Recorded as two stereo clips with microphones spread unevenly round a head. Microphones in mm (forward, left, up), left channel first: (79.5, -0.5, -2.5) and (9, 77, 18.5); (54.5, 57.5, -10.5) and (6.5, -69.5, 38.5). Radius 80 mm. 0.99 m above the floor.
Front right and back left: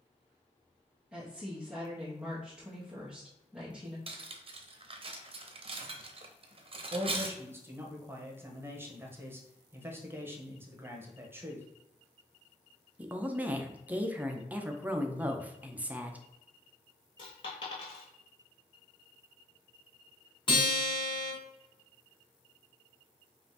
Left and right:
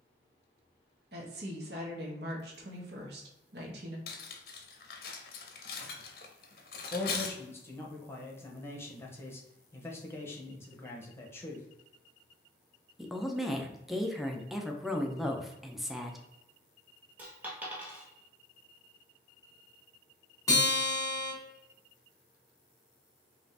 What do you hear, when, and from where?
1.1 s a woman speaking: 140° right, 1.0 m
4.1 s cutlery clinking: 105° left, 0.7 m
6.9 s a man speaking: 60° left, 1.0 m
13.0 s a woman speaking: 50° left, 0.5 m
17.2 s a dropped coin: 80° right, 1.1 m
20.5 s a guitar: 5° right, 1.8 m